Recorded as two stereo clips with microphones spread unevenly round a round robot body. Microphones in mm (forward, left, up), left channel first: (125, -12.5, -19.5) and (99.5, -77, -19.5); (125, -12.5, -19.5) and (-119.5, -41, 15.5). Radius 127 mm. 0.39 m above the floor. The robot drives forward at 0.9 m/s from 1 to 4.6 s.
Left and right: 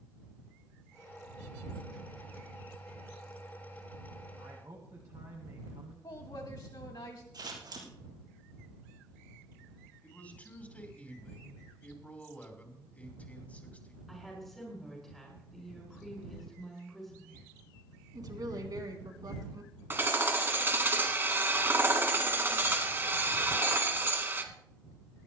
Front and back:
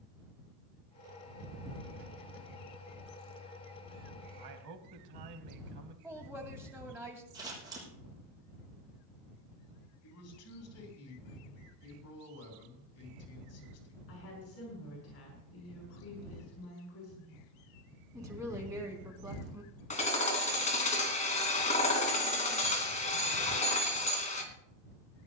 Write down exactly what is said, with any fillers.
I hope the time may come. Cold weather, snow and ice. It was Tuesday evening, April eleventh, eighteen sixty. I had a similar attack the year previous to my imprisonment. It's really very perplexing.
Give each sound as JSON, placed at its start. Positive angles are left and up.
{"t": 4.4, "sound": "a man speaking", "azimuth_deg": -170, "distance_m": 1.9}
{"t": 6.0, "sound": "a woman speaking", "azimuth_deg": 100, "distance_m": 2.0}
{"t": 7.3, "sound": "scissors", "azimuth_deg": -100, "distance_m": 6.5}
{"t": 10.0, "sound": "a man speaking", "azimuth_deg": 0, "distance_m": 3.5}
{"t": 14.1, "sound": "a woman speaking", "azimuth_deg": -20, "distance_m": 5.0}
{"t": 18.1, "sound": "a woman speaking", "azimuth_deg": -95, "distance_m": 3.5}
{"t": 19.9, "sound": "hammering", "azimuth_deg": -55, "distance_m": 2.5}